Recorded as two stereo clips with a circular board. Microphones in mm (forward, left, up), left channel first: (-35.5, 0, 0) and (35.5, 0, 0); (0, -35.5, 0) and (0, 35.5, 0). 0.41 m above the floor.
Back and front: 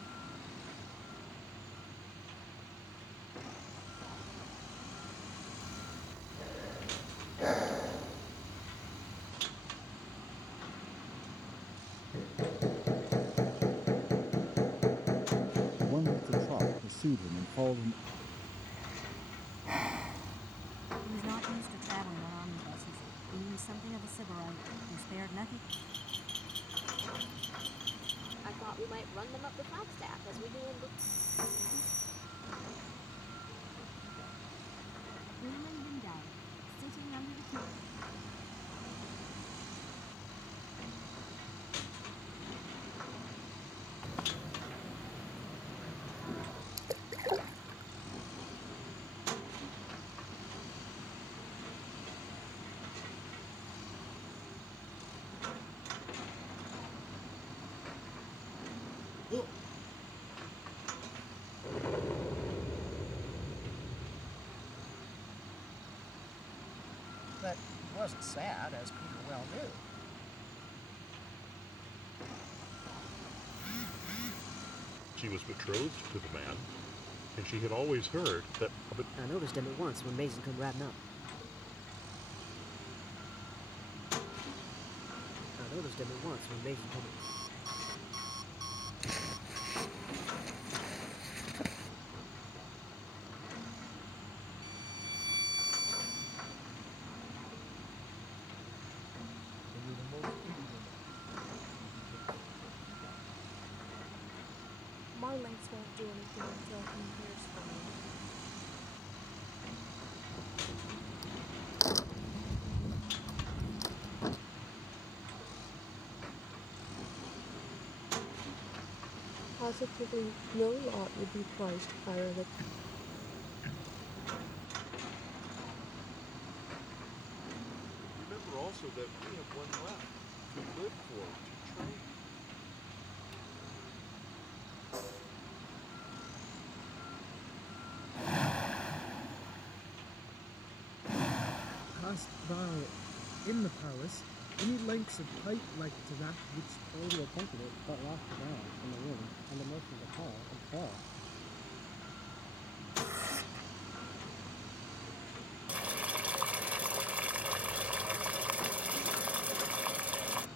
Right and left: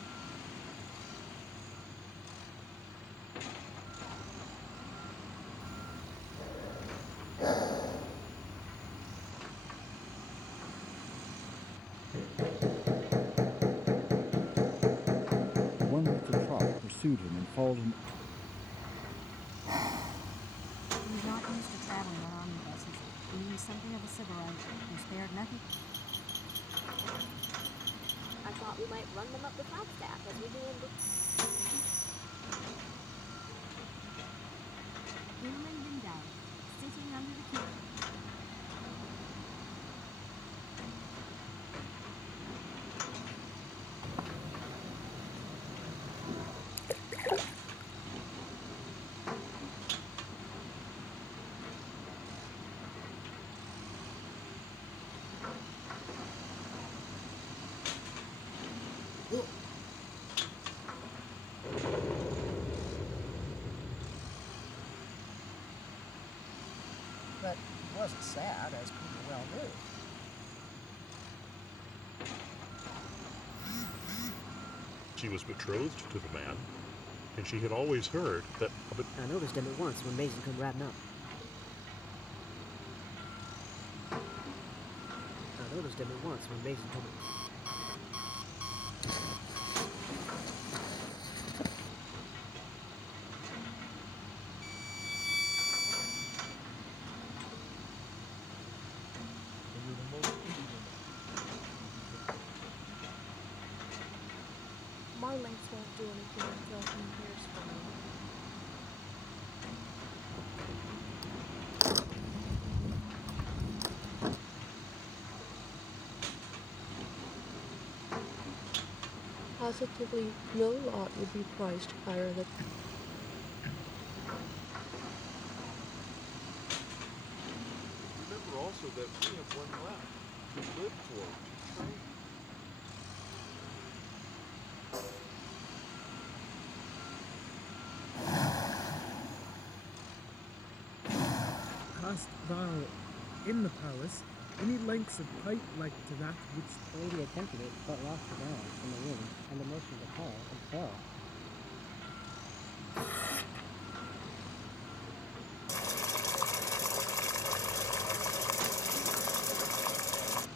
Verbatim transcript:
One with the trot pursued him and followed him. He's not used to traveling on omnibuses. He was something of a sybarite who spared nothing. I thought we might run them up the Flagstaff as we do in the... Inland window, sitting under the key. But he wasn't sad, as people well knew. She was betrothed to the man, and she had always heard that... But I noticed him at once when Mason come riding up. I noticed him at once when Mason come... Marlanx won't do anything until he hears from me. Positively, no lot would be priced higher than... Remember also that we have one left to live for, to train. Cast thou in the palace any lengths of pipe like to that which already attempted it, but lost the ground from the wind and the motion of the car and fell.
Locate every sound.
5.6 s breathing: 85° right
12.1 s hammering: 135° left
15.8 s a man speaking: 30° left
18.0 s breathing: 75° left
21.0 s a woman speaking: 50° right
25.7 s a bell: 105° left
28.4 s a woman speaking: 70° left
31.0 s a doorbell: 40° right
35.4 s a woman speaking: 145° left
44.0 s a sliding door: 95° left
46.8 s a splash: 30° right
59.3 s a shout: 100° right
61.6 s an explosion: 140° right
67.4 s a man speaking: 95° right
73.5 s a phone buzzing: 105° right
75.2 s a man speaking: 20° left
79.2 s a man speaking: 70° right
85.6 s a man speaking: 45° left
87.2 s an alarm clock: 20° left
89.0 s crumpling: 85° right
94.6 s a violin: straight ahead
99.7 s a man speaking: 30° left
102.3 s a door slam: 15° right
105.1 s a woman speaking: 30° left
110.3 s a crack: 140° left
119.6 s a woman speaking: 170° right
122.5 s ticking: 130° right
128.2 s a man speaking: 120° left
131.8 s a cupboard door: 90° left
134.9 s a snare drum: 50° left
138.2 s a whoosh: 105° right
141.9 s a man speaking: 145° right
146.9 s a man speaking: 170° left
152.9 s tearing paper: 35° right
155.7 s boiling: 65° right